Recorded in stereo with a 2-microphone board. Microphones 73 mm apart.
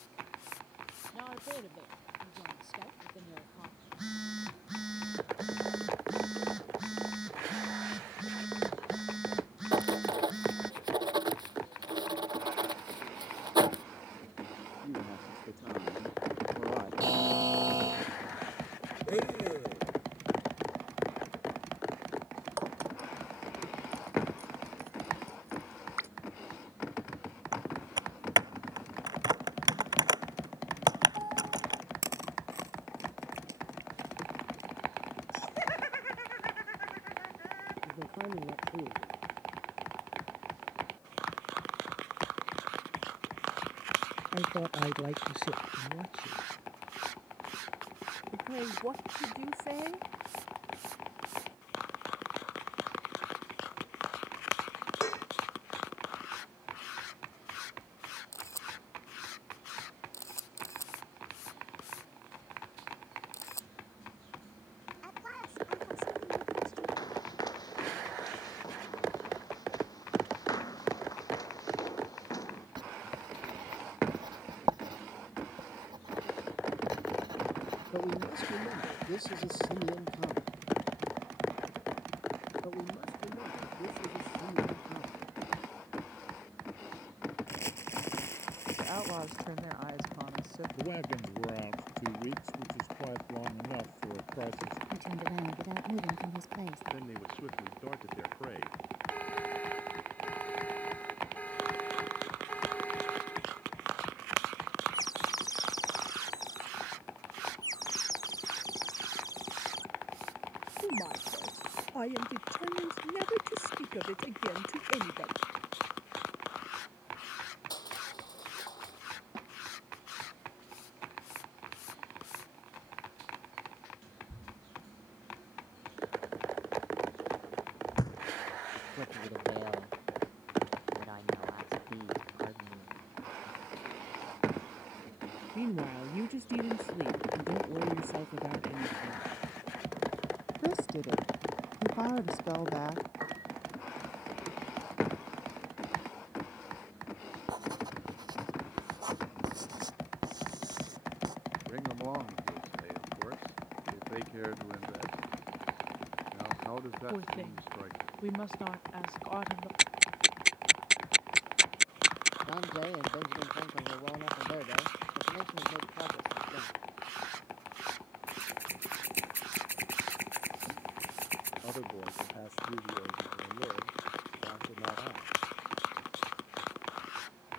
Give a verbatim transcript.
Not a bit of it. You joined the scout with the near climbing that tree. I thought I'd like to sit and watch you. Okay, what did you say? But we must remember this is a simian comet. But we must remember this is a simian comet. The outlaws turn their eyes upon us. So the wagons were out for two weeks, which is quite long enough for a crisis. He turned around without moving from his place. Then they would swiftly dart at their prey. I am determined never to speak of it again to anybody. Flicker the veil that I now ask thee to pardon me. Meanwhile, you just eat and sleep and don't worry yourself about anything. Chris did it. He fired a spell back. Bring them along, you'll say, of course, if they care to invest. Now, how does that Poor thing. strike you? We must not ask aught of them. John Jay and Benjamin Franklin were well enough in their day, but the nation has made progress since then. Other boys have passed through the age where they lived, but not out.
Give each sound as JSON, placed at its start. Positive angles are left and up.
{"t": 1.1, "sound": "a woman speaking", "side_deg": 5}
{"t": 3.9, "sound": "a phone buzzing", "side_deg": -10}
{"t": 9.7, "sound": "writing", "side_deg": -85}
{"t": 14.8, "sound": "a woman speaking", "side_deg": -45}
{"t": 17.0, "sound": "a buzzer", "side_deg": -55}
{"t": 19.1, "sound": "a blender", "side_deg": 35}
{"t": 22.6, "sound": "a crack", "side_deg": -40}
{"t": 27.5, "sound": "typing on a keyboard", "side_deg": -65}
{"t": 32.0, "sound": "chewing", "side_deg": -50}
{"t": 35.3, "sound": "laughter", "side_deg": 40}
{"t": 37.9, "sound": "a man speaking", "side_deg": -75}
{"t": 44.3, "sound": "a man speaking", "side_deg": -15}
{"t": 48.3, "sound": "a woman speaking", "side_deg": -40}
{"t": 55.0, "sound": "dishes clattering", "side_deg": 45}
{"t": 58.3, "sound": "a camera shutter", "side_deg": 45}
{"t": 65.0, "sound": "a man speaking", "side_deg": 10}
{"t": 67.0, "sound": "running footsteps", "side_deg": 70}
{"t": 72.8, "sound": "writing", "side_deg": -80}
{"t": 77.9, "sound": "a man speaking", "side_deg": 65}
{"t": 82.6, "sound": "a man speaking", "side_deg": 80}
{"t": 87.5, "sound": "crumpling", "side_deg": 40}
{"t": 88.8, "sound": "a woman speaking", "side_deg": -70}
{"t": 90.8, "sound": "a man speaking", "side_deg": 50}
{"t": 94.9, "sound": "a woman speaking", "side_deg": -55}
{"t": 96.9, "sound": "a man speaking", "side_deg": 15}
{"t": 99.1, "sound": "a buzzer", "side_deg": 20}
{"t": 104.9, "sound": "a bird", "side_deg": 60}
{"t": 110.8, "sound": "a woman speaking", "side_deg": 35}
{"t": 117.7, "sound": "crushing", "side_deg": 70}
{"t": 119.3, "sound": "a snare drum", "side_deg": -70}
{"t": 124.3, "sound": "a thud", "side_deg": 65}
{"t": 129.0, "sound": "a man speaking", "side_deg": -70}
{"t": 135.6, "sound": "a woman speaking", "side_deg": -30}
{"t": 140.6, "sound": "a woman speaking", "side_deg": 45}
{"t": 143.2, "sound": "a piano", "side_deg": -50}
{"t": 147.5, "sound": "writing", "side_deg": -75}
{"t": 151.6, "sound": "a man speaking", "side_deg": -30}
{"t": 157.1, "sound": "a woman speaking", "side_deg": 15}
{"t": 159.8, "sound": "ticking", "side_deg": -10}
{"t": 162.5, "sound": "a man speaking", "side_deg": 80}
{"t": 168.3, "sound": "scissors", "side_deg": -30}
{"t": 171.6, "sound": "a man speaking", "side_deg": 50}